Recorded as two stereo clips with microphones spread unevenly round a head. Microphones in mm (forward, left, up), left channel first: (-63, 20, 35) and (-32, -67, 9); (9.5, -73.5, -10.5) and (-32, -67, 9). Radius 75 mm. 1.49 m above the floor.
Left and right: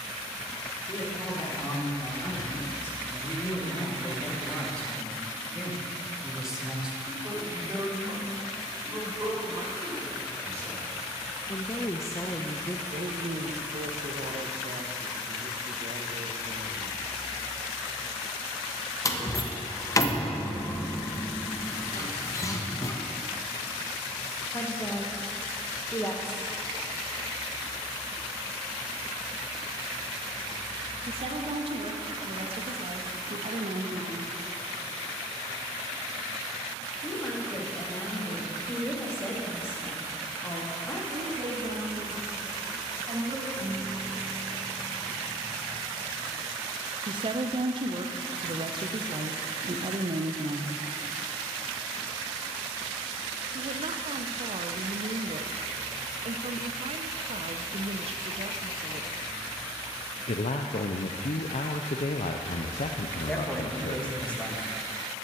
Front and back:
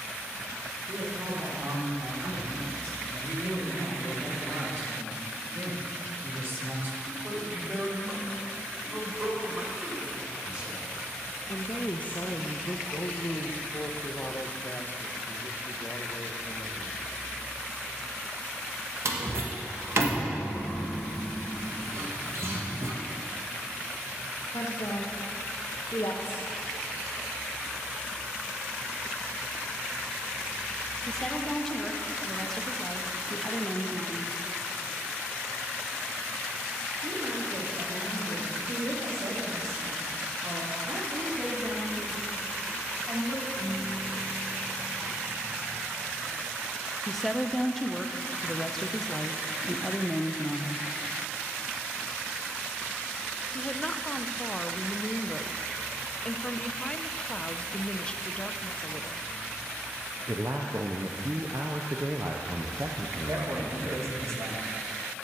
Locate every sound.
0.9 s a man speaking: 170° left, 5 m; by 7.0 s 150° right, 2.5 m
7.1 s a man speaking: 130° right, 5 m
11.5 s a woman speaking: 35° left, 0.6 m
12.9 s a man speaking: 60° right, 1.2 m
19.1 s a door slam: 165° left, 1.5 m
24.5 s a woman speaking: 35° left, 1.5 m
31.1 s a woman speaking: 95° right, 1.6 m
37.0 s a woman speaking: 175° left, 3.5 m
41.1 s a woman speaking: 105° right, 3.5 m
43.5 s a piano: 125° right, 4.5 m
47.1 s a woman speaking: 85° right, 0.7 m
53.5 s a woman speaking: 90° right, 0.6 m
60.3 s a man speaking: 120° left, 0.6 m
63.3 s a man speaking: 170° right, 2 m